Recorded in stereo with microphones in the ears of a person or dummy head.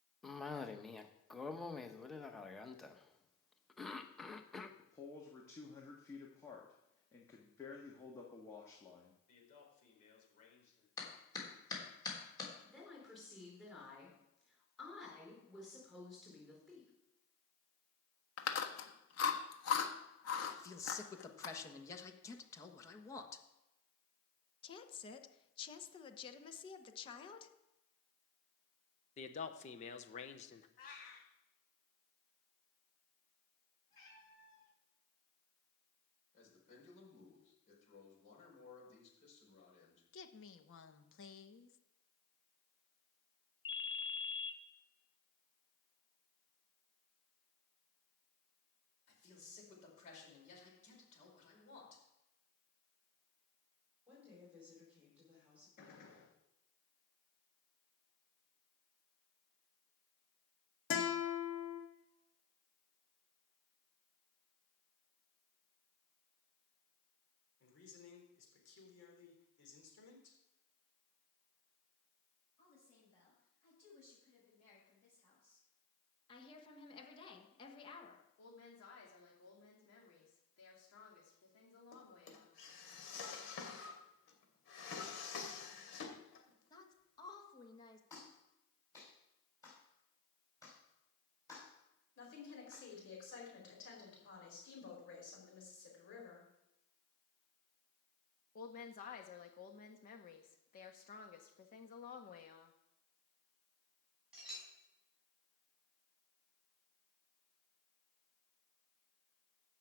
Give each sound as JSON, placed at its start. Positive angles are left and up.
{"t": 0.2, "sound": "a cough", "side_deg": 5, "distance_m": 0.9}
{"t": 4.8, "sound": "a man speaking", "side_deg": 15, "distance_m": 1.5}
{"t": 9.3, "sound": "a man speaking", "side_deg": 40, "distance_m": 4.0}
{"t": 11.0, "sound": "a clap", "side_deg": 20, "distance_m": 3.5}
{"t": 12.7, "sound": "a woman speaking", "side_deg": 5, "distance_m": 4.0}
{"t": 18.4, "sound": "chewing", "side_deg": 80, "distance_m": 1.4}
{"t": 20.5, "sound": "a man speaking", "side_deg": 15, "distance_m": 1.3}
{"t": 24.6, "sound": "a woman speaking", "side_deg": 25, "distance_m": 1.0}
{"t": 29.2, "sound": "a man speaking", "side_deg": 35, "distance_m": 0.8}
{"t": 30.8, "sound": "a cat meowing", "side_deg": 60, "distance_m": 3.0}
{"t": 33.9, "sound": "a cat meowing", "side_deg": 20, "distance_m": 5.5}
{"t": 36.3, "sound": "a man speaking", "side_deg": 40, "distance_m": 5.0}
{"t": 40.1, "sound": "a woman speaking", "side_deg": 65, "distance_m": 1.1}
{"t": 43.6, "sound": "a ringtone", "side_deg": 35, "distance_m": 0.8}
{"t": 49.1, "sound": "a man speaking", "side_deg": 40, "distance_m": 5.0}
{"t": 54.1, "sound": "a woman speaking", "side_deg": -10, "distance_m": 4.0}
{"t": 55.8, "sound": "a gunshot", "side_deg": 60, "distance_m": 3.0}
{"t": 60.9, "sound": "a guitar", "side_deg": 75, "distance_m": 1.7}
{"t": 67.6, "sound": "a man speaking", "side_deg": 80, "distance_m": 3.5}
{"t": 72.6, "sound": "a woman speaking", "side_deg": 15, "distance_m": 7.0}
{"t": 76.3, "sound": "a woman speaking", "side_deg": 25, "distance_m": 1.6}
{"t": 78.4, "sound": "a woman speaking", "side_deg": 80, "distance_m": 2.5}
{"t": 81.9, "sound": "a drawer", "side_deg": 70, "distance_m": 2.5}
{"t": 86.7, "sound": "a woman speaking", "side_deg": 20, "distance_m": 1.5}
{"t": 88.1, "sound": "a clap", "side_deg": 25, "distance_m": 5.0}
{"t": 92.2, "sound": "a woman speaking", "side_deg": 65, "distance_m": 4.5}
{"t": 98.5, "sound": "a woman speaking", "side_deg": 55, "distance_m": 1.4}
{"t": 104.3, "sound": "a clink", "side_deg": -10, "distance_m": 5.5}